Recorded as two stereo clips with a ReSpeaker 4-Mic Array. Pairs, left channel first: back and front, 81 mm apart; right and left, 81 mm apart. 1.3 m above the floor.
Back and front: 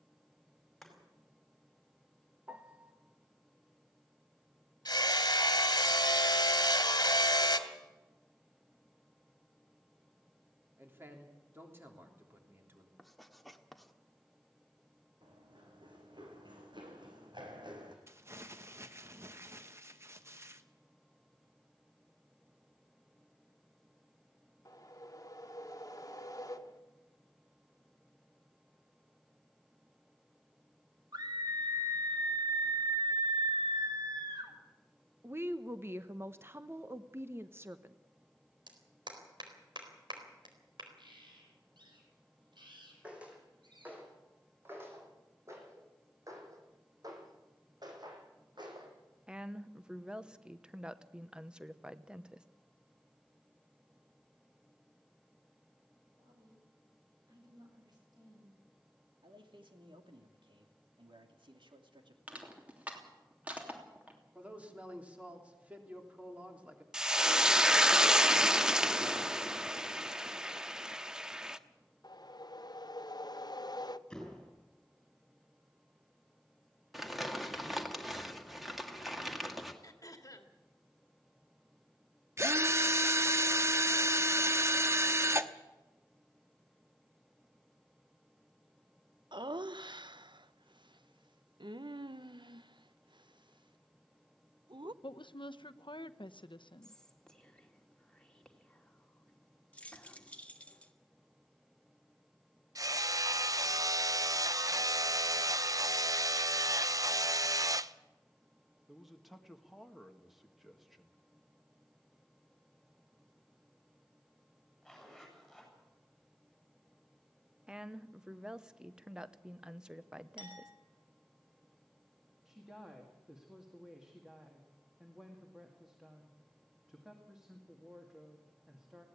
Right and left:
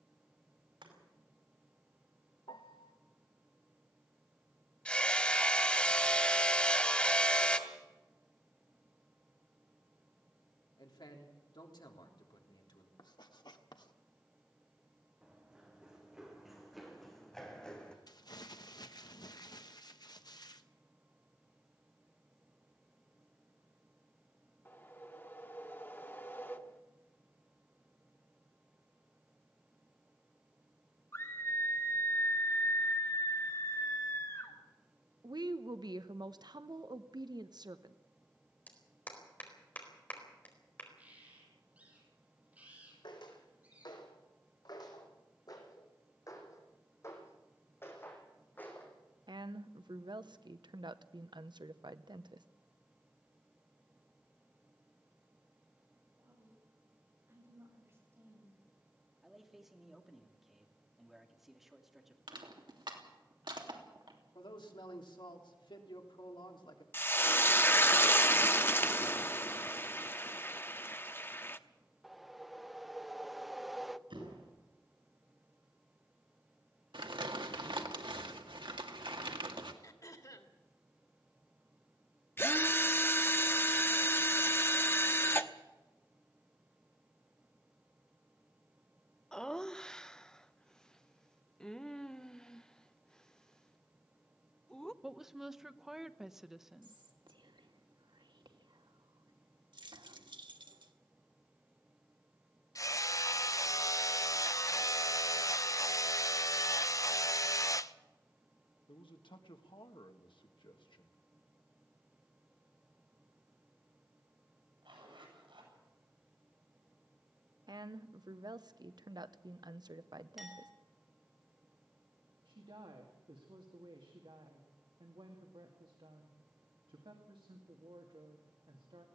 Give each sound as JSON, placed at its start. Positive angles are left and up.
{"t": 0.8, "sound": "chopping", "azimuth_deg": 95, "distance_m": 5.0}
{"t": 2.5, "sound": "a piano", "azimuth_deg": -70, "distance_m": 1.5}
{"t": 4.8, "sound": "hammering", "azimuth_deg": -165, "distance_m": 1.7}
{"t": 10.8, "sound": "a man speaking", "azimuth_deg": -60, "distance_m": 3.5}
{"t": 13.0, "sound": "writing", "azimuth_deg": -90, "distance_m": 1.4}
{"t": 15.2, "sound": "running footsteps", "azimuth_deg": 15, "distance_m": 4.5}
{"t": 18.1, "sound": "crumpling", "azimuth_deg": -55, "distance_m": 1.1}
{"t": 24.6, "sound": "a whoosh", "azimuth_deg": -145, "distance_m": 1.2}
{"t": 31.1, "sound": "a scream", "azimuth_deg": -35, "distance_m": 3.5}
{"t": 35.2, "sound": "a woman speaking", "azimuth_deg": 60, "distance_m": 0.8}
{"t": 38.7, "sound": "a clap", "azimuth_deg": -20, "distance_m": 4.0}
{"t": 41.0, "sound": "a bird", "azimuth_deg": 20, "distance_m": 6.5}
{"t": 43.0, "sound": "footsteps", "azimuth_deg": -75, "distance_m": 5.0}
{"t": 49.3, "sound": "a woman speaking", "azimuth_deg": 80, "distance_m": 1.0}
{"t": 56.2, "sound": "a woman speaking", "azimuth_deg": 30, "distance_m": 9.0}
{"t": 59.2, "sound": "a man speaking", "azimuth_deg": 5, "distance_m": 2.5}
{"t": 62.3, "sound": "crushing", "azimuth_deg": 75, "distance_m": 3.0}
{"t": 64.3, "sound": "a man speaking", "azimuth_deg": -75, "distance_m": 3.0}
{"t": 66.9, "sound": "frying", "azimuth_deg": -70, "distance_m": 0.8}
{"t": 72.0, "sound": "a whoosh", "azimuth_deg": 180, "distance_m": 0.6}
{"t": 74.1, "sound": "a door slam", "azimuth_deg": 100, "distance_m": 7.5}
{"t": 76.9, "sound": "crumpling", "azimuth_deg": 90, "distance_m": 2.0}
{"t": 79.8, "sound": "throat clearing", "azimuth_deg": -135, "distance_m": 1.9}
{"t": 82.4, "sound": "a drill", "azimuth_deg": -40, "distance_m": 0.9}
{"t": 89.3, "sound": "laughter", "azimuth_deg": -5, "distance_m": 0.6}
{"t": 95.0, "sound": "a woman speaking", "azimuth_deg": 175, "distance_m": 0.8}
{"t": 96.8, "sound": "whispering", "azimuth_deg": 100, "distance_m": 3.0}
{"t": 99.7, "sound": "keys jangling", "azimuth_deg": 105, "distance_m": 1.5}
{"t": 102.8, "sound": "hammering", "azimuth_deg": -45, "distance_m": 0.6}
{"t": 108.9, "sound": "a man speaking", "azimuth_deg": -90, "distance_m": 1.7}
{"t": 114.8, "sound": "a zipper", "azimuth_deg": 90, "distance_m": 9.5}
{"t": 117.7, "sound": "a woman speaking", "azimuth_deg": 80, "distance_m": 0.9}
{"t": 120.4, "sound": "a clink", "azimuth_deg": 5, "distance_m": 6.0}
{"t": 122.5, "sound": "a woman speaking", "azimuth_deg": 85, "distance_m": 2.0}